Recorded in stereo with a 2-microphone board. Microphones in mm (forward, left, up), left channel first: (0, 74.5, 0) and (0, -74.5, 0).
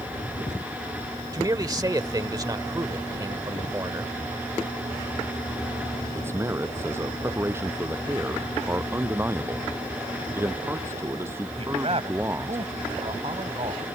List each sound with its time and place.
1.3 s a man speaking: 25° right (ahead or behind)
6.1 s a man speaking: 15° right (ahead or behind)
11.6 s a man speaking: 45° right (ahead or behind)